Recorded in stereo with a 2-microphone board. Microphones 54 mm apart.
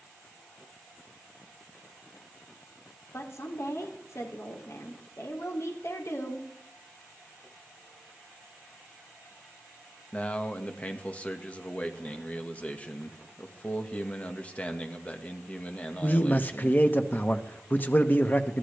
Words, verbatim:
But someday, said the old man, they will meet their doom. Now, in the painful surges of awakening realization, a full human understanding of that inhuman annihilation. We must create a power which will be recognized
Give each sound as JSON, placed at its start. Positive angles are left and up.
{"t": 3.1, "sound": "a woman speaking", "side_deg": 60, "distance_m": 2.5}
{"t": 10.1, "sound": "a man speaking", "side_deg": 25, "distance_m": 1.5}
{"t": 16.0, "sound": "a man speaking", "side_deg": 35, "distance_m": 1.1}